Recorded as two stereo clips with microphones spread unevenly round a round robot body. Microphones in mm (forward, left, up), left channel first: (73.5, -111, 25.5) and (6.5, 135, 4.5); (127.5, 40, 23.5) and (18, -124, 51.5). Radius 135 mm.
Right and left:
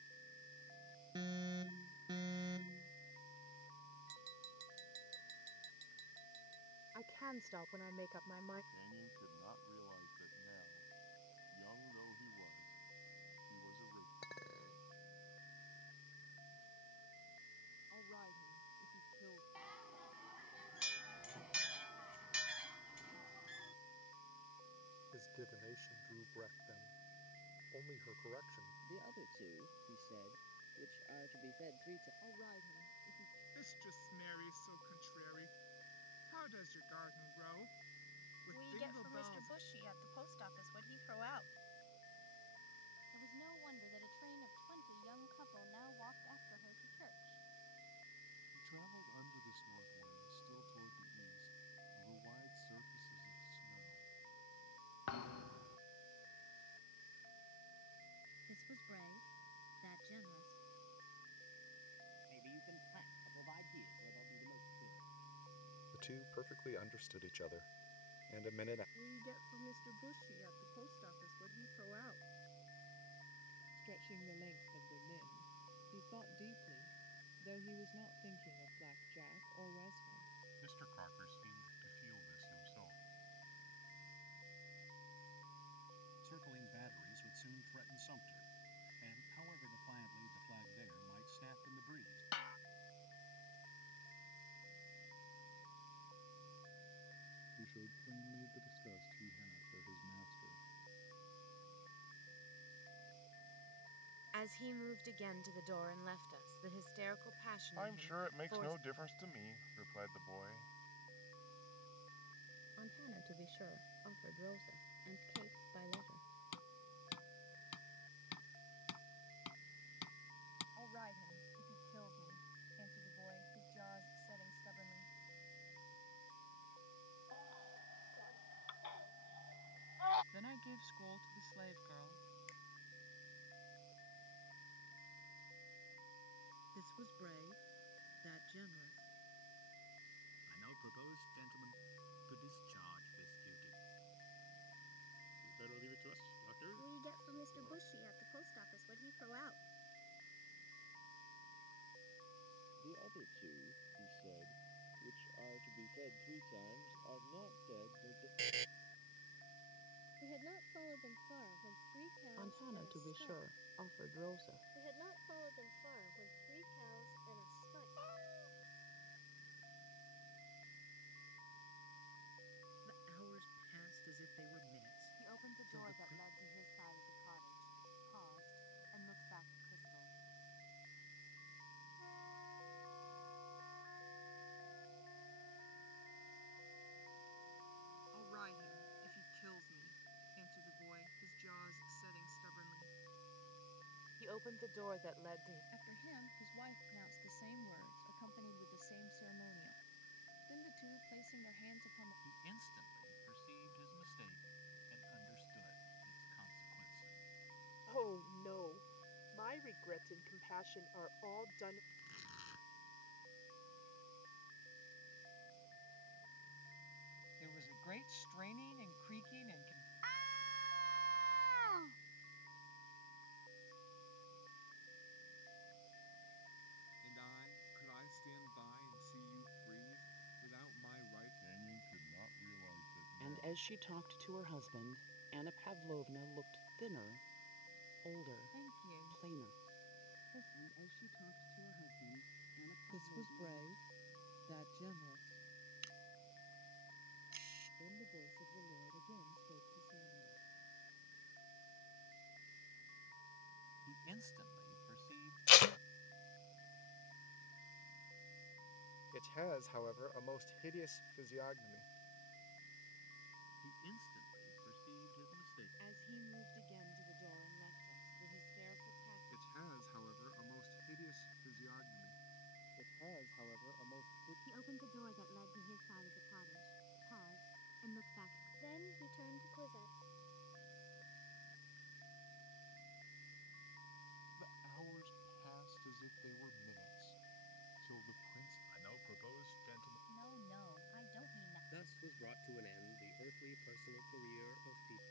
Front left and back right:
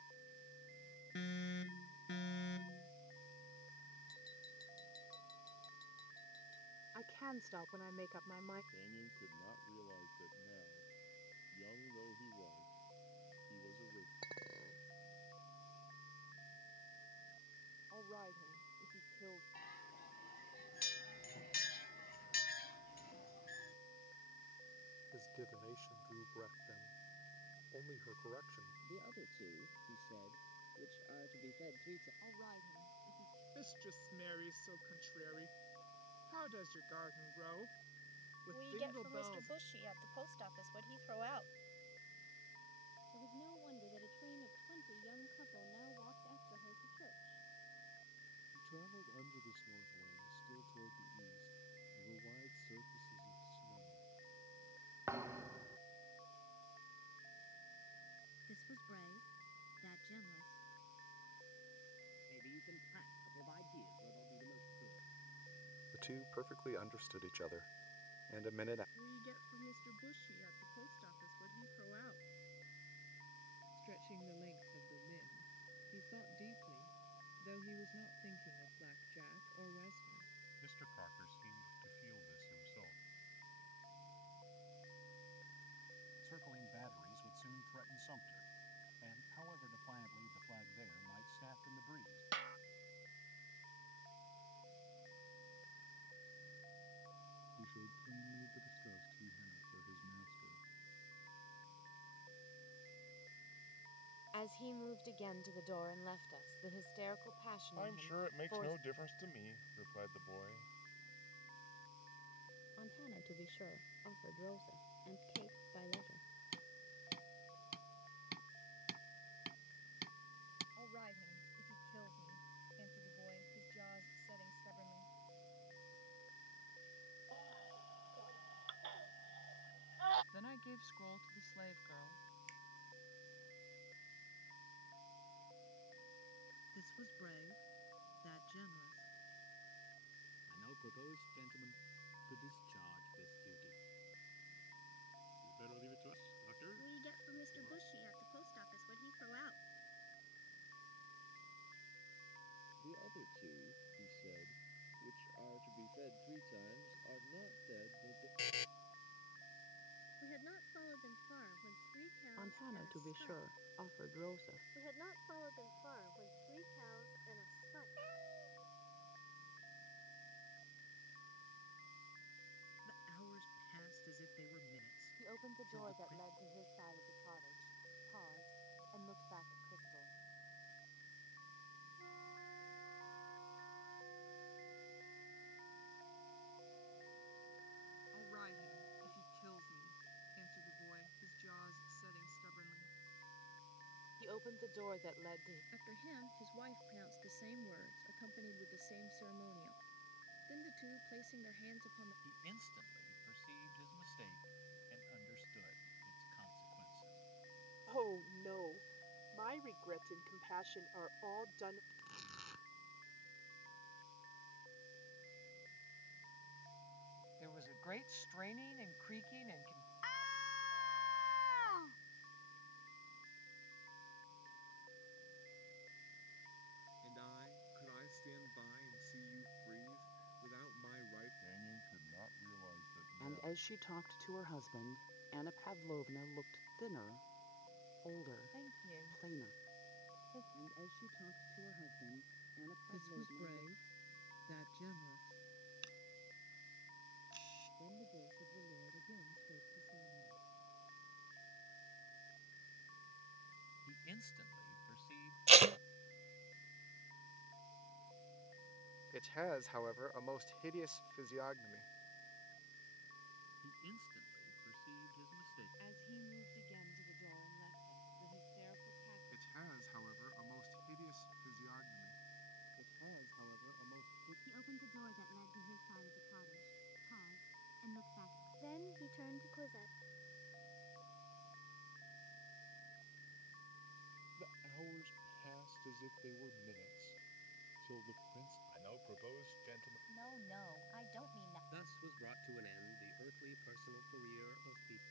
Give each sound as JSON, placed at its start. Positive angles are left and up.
{"t": 1.1, "sound": "an alarm", "azimuth_deg": 30}
{"t": 4.1, "sound": "tapping", "azimuth_deg": 135}
{"t": 6.9, "sound": "a woman speaking", "azimuth_deg": 160}
{"t": 8.7, "sound": "a man speaking", "azimuth_deg": 120}
{"t": 14.2, "sound": "a clink", "azimuth_deg": -65}
{"t": 17.9, "sound": "a woman speaking", "azimuth_deg": -45}
{"t": 19.6, "sound": "a bell", "azimuth_deg": 20}
{"t": 25.1, "sound": "a man speaking", "azimuth_deg": 160}
{"t": 28.8, "sound": "a man speaking", "azimuth_deg": 170}
{"t": 32.2, "sound": "a woman speaking", "azimuth_deg": -130}
{"t": 33.5, "sound": "a woman speaking", "azimuth_deg": -60}
{"t": 38.5, "sound": "a woman speaking", "azimuth_deg": -70}
{"t": 43.1, "sound": "a woman speaking", "azimuth_deg": 120}
{"t": 48.5, "sound": "a man speaking", "azimuth_deg": 125}
{"t": 55.1, "sound": "a thud", "azimuth_deg": -50}
{"t": 58.5, "sound": "a woman speaking", "azimuth_deg": 95}
{"t": 62.3, "sound": "a man speaking", "azimuth_deg": 95}
{"t": 65.9, "sound": "a man speaking", "azimuth_deg": -40}
{"t": 69.0, "sound": "a woman speaking", "azimuth_deg": 25}
{"t": 73.8, "sound": "a woman speaking", "azimuth_deg": 175}
{"t": 80.6, "sound": "a man speaking", "azimuth_deg": 95}
{"t": 86.2, "sound": "a man speaking", "azimuth_deg": 160}
{"t": 92.3, "sound": "a snare drum", "azimuth_deg": -105}
{"t": 97.6, "sound": "a man speaking", "azimuth_deg": -165}
{"t": 104.3, "sound": "a woman speaking", "azimuth_deg": 105}
{"t": 107.8, "sound": "a man speaking", "azimuth_deg": 25}
{"t": 112.8, "sound": "a woman speaking", "azimuth_deg": 85}
{"t": 115.3, "sound": "hammering", "azimuth_deg": -80}
{"t": 120.8, "sound": "a woman speaking", "azimuth_deg": -175}
{"t": 127.3, "sound": "a baby crying", "azimuth_deg": -110}
{"t": 130.3, "sound": "a woman speaking", "azimuth_deg": 70}
{"t": 132.5, "sound": "a finger snap", "azimuth_deg": -85}
{"t": 136.7, "sound": "a woman speaking", "azimuth_deg": 60}
{"t": 140.5, "sound": "a man speaking", "azimuth_deg": 125}
{"t": 145.4, "sound": "a man speaking", "azimuth_deg": 175}
{"t": 146.8, "sound": "a woman speaking", "azimuth_deg": 30}
{"t": 152.8, "sound": "a man speaking", "azimuth_deg": 175}
{"t": 158.4, "sound": "a buzzer", "azimuth_deg": 65}
{"t": 160.2, "sound": "a woman speaking", "azimuth_deg": 35}
{"t": 162.4, "sound": "a woman speaking", "azimuth_deg": 150}
{"t": 164.8, "sound": "a woman speaking", "azimuth_deg": 145}
{"t": 168.0, "sound": "a cat meowing", "azimuth_deg": -80}
{"t": 172.8, "sound": "a man speaking", "azimuth_deg": 75}
{"t": 175.2, "sound": "a woman speaking", "azimuth_deg": -55}
{"t": 182.0, "sound": "a flute", "azimuth_deg": -105}
{"t": 188.1, "sound": "a woman speaking", "azimuth_deg": 85}
{"t": 194.2, "sound": "a woman speaking", "azimuth_deg": 175}
{"t": 195.7, "sound": "a woman speaking", "azimuth_deg": -90}
{"t": 202.2, "sound": "a man speaking", "azimuth_deg": -85}
{"t": 207.9, "sound": "a woman speaking", "azimuth_deg": -90}
{"t": 211.9, "sound": "tearing paper", "azimuth_deg": -35}
{"t": 217.4, "sound": "a woman speaking", "azimuth_deg": -20}
{"t": 220.0, "sound": "a scream", "azimuth_deg": 55}
{"t": 227.0, "sound": "a man speaking", "azimuth_deg": -90}
{"t": 231.4, "sound": "a man speaking", "azimuth_deg": 160}
{"t": 233.2, "sound": "a woman speaking", "azimuth_deg": 95}
{"t": 238.5, "sound": "a woman speaking", "azimuth_deg": 150}
{"t": 240.5, "sound": "a woman speaking", "azimuth_deg": -50}
{"t": 242.9, "sound": "a woman speaking", "azimuth_deg": -175}
{"t": 245.8, "sound": "a camera shutter", "azimuth_deg": 160}
{"t": 247.8, "sound": "a woman speaking", "azimuth_deg": 175}
{"t": 253.9, "sound": "a man speaking", "azimuth_deg": 30}
{"t": 255.5, "sound": "tape being pulled", "azimuth_deg": -60}
{"t": 259.1, "sound": "a man speaking", "azimuth_deg": -30}
{"t": 263.6, "sound": "a man speaking", "azimuth_deg": -120}
{"t": 265.8, "sound": "a woman speaking", "azimuth_deg": 65}
{"t": 269.3, "sound": "a man speaking", "azimuth_deg": -125}
{"t": 272.8, "sound": "a man speaking", "azimuth_deg": -155}
{"t": 274.5, "sound": "a woman speaking", "azimuth_deg": -165}
{"t": 278.6, "sound": "a woman speaking", "azimuth_deg": -10}
{"t": 284.4, "sound": "a man speaking", "azimuth_deg": -80}
{"t": 288.7, "sound": "a man speaking", "azimuth_deg": -80}
{"t": 290.1, "sound": "a woman speaking", "azimuth_deg": -30}
{"t": 291.7, "sound": "a man speaking", "azimuth_deg": -125}